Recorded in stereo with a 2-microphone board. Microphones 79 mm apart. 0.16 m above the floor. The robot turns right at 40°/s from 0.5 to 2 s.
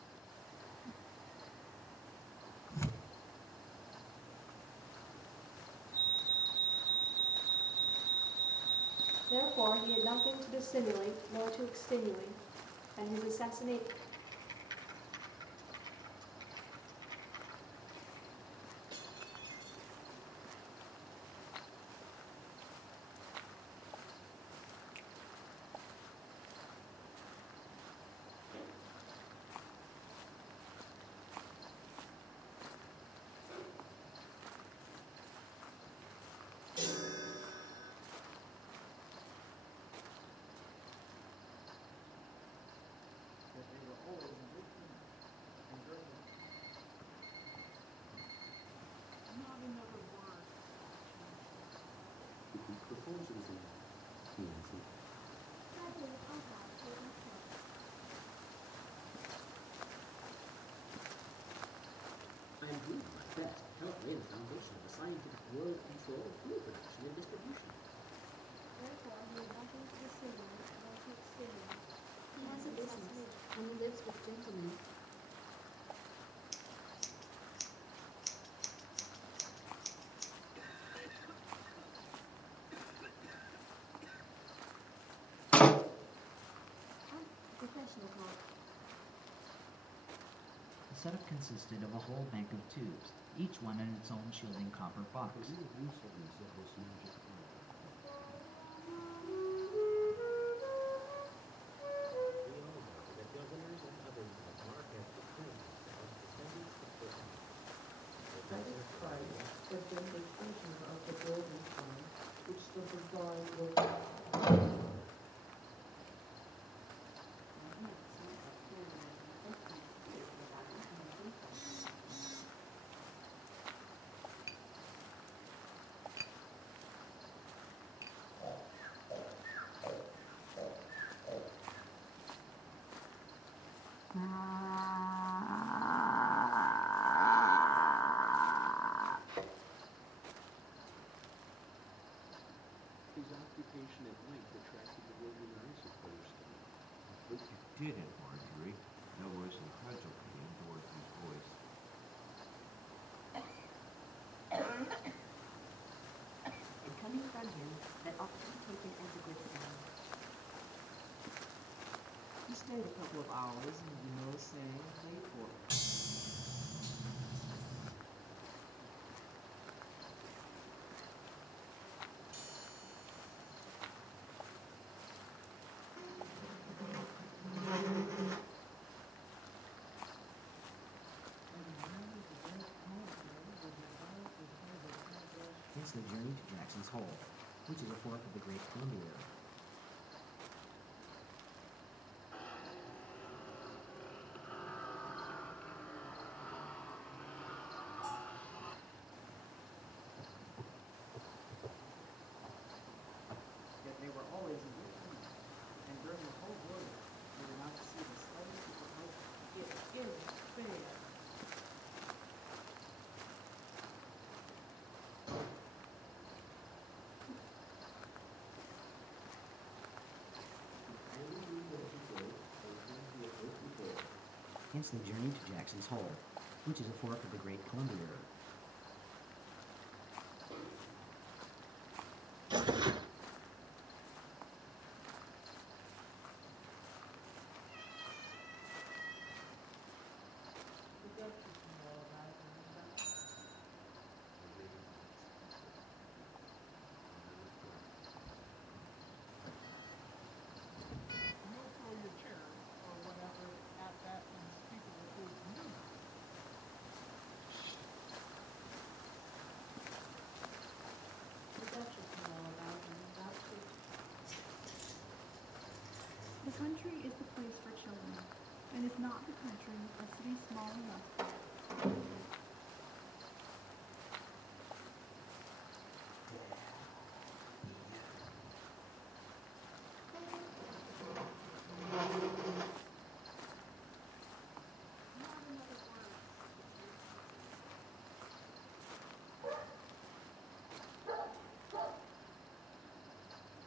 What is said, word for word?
Therefore he had nothing to dissimulate nor to extenuate, and his assassination I am doing my best to help lay the foundation of a scientific world control of food production and distribution. Therefore, he had nothing to dissimulate nor to extenuate. He has a business, and he lives with gentlemen. Professional call. The setup consisted of a whole bank of tubes, each one in its own shielding copper box. That is quite a vindication of the building plan, which the provide will occupation at night attracted the roving eyes of Firestone. But you didn't, Marjorie. There was incredulity in Dorothy's voice. And coming from him, that ought to be taken as a good sign. He stayed a couple of hours and, you know, saying, late for it. Hence the journey to Jackson's Hole, which is a fork of the Great Columbia River. Yet they were always in good company, and during the whole voyage, they did not see the slightest difficulty. It isn't fair. Hence the journey to Jackson's Hole, which is a fork of the Great Columbia River. The country is the place for children, and if not the country, a city small enough.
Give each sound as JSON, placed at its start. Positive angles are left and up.
{"t": 0.8, "sound": "a whoosh", "side_deg": 20, "distance_m": 1.6}
{"t": 2.7, "sound": "tearing paper", "side_deg": 40, "distance_m": 1.7}
{"t": 5.9, "sound": "a fire alarm", "side_deg": -35, "distance_m": 4.0}
{"t": 9.3, "sound": "a woman speaking", "side_deg": 10, "distance_m": 5.5}
{"t": 13.9, "sound": "typing on a keyboard", "side_deg": -65, "distance_m": 7.0}
{"t": 18.9, "sound": "dishes clattering", "side_deg": -70, "distance_m": 9.0}
{"t": 24.9, "sound": "a finger snap", "side_deg": -25, "distance_m": 1.5}
{"t": 28.5, "sound": "a pop", "side_deg": -10, "distance_m": 4.0}
{"t": 33.5, "sound": "a snare drum", "side_deg": -25, "distance_m": 8.0}
{"t": 36.8, "sound": "a chime", "side_deg": -85, "distance_m": 6.0}
{"t": 43.5, "sound": "a man speaking", "side_deg": -35, "distance_m": 3.0}
{"t": 46.3, "sound": "an alarm clock", "side_deg": -55, "distance_m": 2.0}
{"t": 49.3, "sound": "a woman speaking", "side_deg": -15, "distance_m": 1.4}
{"t": 52.5, "sound": "a man speaking", "side_deg": 35, "distance_m": 2.5}
{"t": 55.7, "sound": "a woman speaking", "side_deg": -70, "distance_m": 3.0}
{"t": 62.6, "sound": "a man speaking", "side_deg": 50, "distance_m": 3.0}
{"t": 68.8, "sound": "a woman speaking", "side_deg": -60, "distance_m": 3.0}
{"t": 72.4, "sound": "a woman speaking", "side_deg": 50, "distance_m": 2.0}
{"t": 76.5, "sound": "scissors", "side_deg": 0, "distance_m": 0.9}
{"t": 80.5, "sound": "a cough", "side_deg": -15, "distance_m": 3.5}
{"t": 85.5, "sound": "a door slam", "side_deg": 15, "distance_m": 0.9}
{"t": 87.1, "sound": "a woman speaking", "side_deg": -55, "distance_m": 2.5}
{"t": 90.9, "sound": "a man speaking", "side_deg": -15, "distance_m": 1.4}
{"t": 95.2, "sound": "a man speaking", "side_deg": -55, "distance_m": 2.5}
{"t": 98.0, "sound": "a flute", "side_deg": 40, "distance_m": 4.5}
{"t": 102.4, "sound": "a man speaking", "side_deg": -40, "distance_m": 5.0}
{"t": 108.5, "sound": "a woman speaking", "side_deg": -25, "distance_m": 6.0}
{"t": 113.8, "sound": "a door slam", "side_deg": 60, "distance_m": 3.0}
{"t": 117.5, "sound": "a woman speaking", "side_deg": -70, "distance_m": 6.0}
{"t": 121.5, "sound": "a phone buzzing", "side_deg": -65, "distance_m": 5.0}
{"t": 124.5, "sound": "tapping", "side_deg": -40, "distance_m": 0.6}
{"t": 128.4, "sound": "snoring", "side_deg": 40, "distance_m": 7.0}
{"t": 134.1, "sound": "frying", "side_deg": 40, "distance_m": 1.1}
{"t": 139.3, "sound": "a thud", "side_deg": -75, "distance_m": 6.0}
{"t": 143.2, "sound": "a man speaking", "side_deg": -10, "distance_m": 3.5}
{"t": 147.5, "sound": "a man speaking", "side_deg": -25, "distance_m": 1.5}
{"t": 153.3, "sound": "a cough", "side_deg": -20, "distance_m": 1.0}
{"t": 156.8, "sound": "a woman speaking", "side_deg": 25, "distance_m": 1.7}
{"t": 162.5, "sound": "a woman speaking", "side_deg": -40, "distance_m": 2.0}
{"t": 165.7, "sound": "a chime", "side_deg": -75, "distance_m": 4.5}
{"t": 172.3, "sound": "a chime", "side_deg": -30, "distance_m": 4.0}
{"t": 176.0, "sound": "a squeak", "side_deg": -40, "distance_m": 1.8}
{"t": 181.5, "sound": "a man speaking", "side_deg": -25, "distance_m": 4.0}
{"t": 185.8, "sound": "a man speaking", "side_deg": 30, "distance_m": 1.3}
{"t": 192.3, "sound": "a zipper", "side_deg": 20, "distance_m": 0.6}
{"t": 198.0, "sound": "a bell", "side_deg": -65, "distance_m": 6.0}
{"t": 200.1, "sound": "footsteps", "side_deg": -55, "distance_m": 6.5}
{"t": 203.8, "sound": "a man speaking", "side_deg": -15, "distance_m": 2.0}
{"t": 209.5, "sound": "a woman speaking", "side_deg": -40, "distance_m": 2.0}
{"t": 215.3, "sound": "a gunshot", "side_deg": -65, "distance_m": 3.0}
{"t": 217.3, "sound": "a whoosh", "side_deg": 25, "distance_m": 5.5}
{"t": 220.9, "sound": "a man speaking", "side_deg": 20, "distance_m": 5.0}
{"t": 224.7, "sound": "a man speaking", "side_deg": -20, "distance_m": 1.2}
{"t": 230.5, "sound": "a snare drum", "side_deg": -75, "distance_m": 2.0}
{"t": 232.5, "sound": "tearing paper", "side_deg": -75, "distance_m": 0.5}
{"t": 237.7, "sound": "a cat meowing", "side_deg": -5, "distance_m": 4.5}
{"t": 241.0, "sound": "a woman speaking", "side_deg": -65, "distance_m": 4.0}
{"t": 243.0, "sound": "a bell", "side_deg": -65, "distance_m": 3.0}
{"t": 244.4, "sound": "a man speaking", "side_deg": 40, "distance_m": 3.0}
{"t": 248.3, "sound": "a sliding door", "side_deg": 65, "distance_m": 0.5}
{"t": 251.4, "sound": "a woman speaking", "side_deg": 25, "distance_m": 1.2}
{"t": 257.4, "sound": "cutlery clinking", "side_deg": 55, "distance_m": 2.0}
{"t": 261.6, "sound": "a woman speaking", "side_deg": -10, "distance_m": 4.5}
{"t": 263.9, "sound": "keys jangling", "side_deg": 0, "distance_m": 8.0}
{"t": 266.4, "sound": "a woman speaking", "side_deg": -20, "distance_m": 2.5}
{"t": 271.2, "sound": "a door slam", "side_deg": -45, "distance_m": 3.0}
{"t": 276.3, "sound": "whispering", "side_deg": 45, "distance_m": 5.5}
{"t": 280.1, "sound": "a squeak", "side_deg": -35, "distance_m": 3.5}
{"t": 285.1, "sound": "a woman speaking", "side_deg": -50, "distance_m": 1.9}
{"t": 289.4, "sound": "a dog barking", "side_deg": -70, "distance_m": 5.0}